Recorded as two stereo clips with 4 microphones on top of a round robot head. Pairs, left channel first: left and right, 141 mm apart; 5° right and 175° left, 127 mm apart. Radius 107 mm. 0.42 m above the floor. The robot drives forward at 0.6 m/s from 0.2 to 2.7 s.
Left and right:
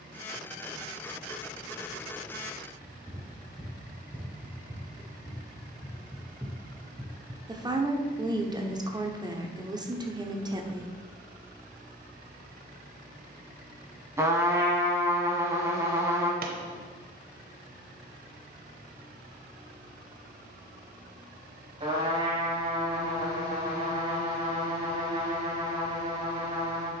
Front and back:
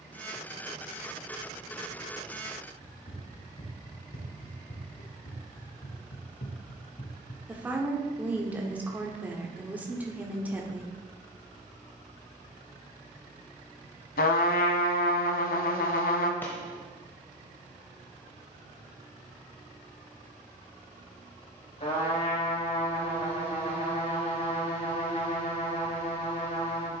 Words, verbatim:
The farmer leaned on his corn planter and listened to him intently.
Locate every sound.
2.8 s running footsteps: 5° right, 4 m; by 7.4 s 20° right, 1.1 m
7.5 s a woman speaking: 120° right, 1.2 m
14.2 s a trumpet: 15° right, 0.8 m
16.4 s a pop: 80° right, 1.0 m
21.8 s a trumpet: 40° right, 2.5 m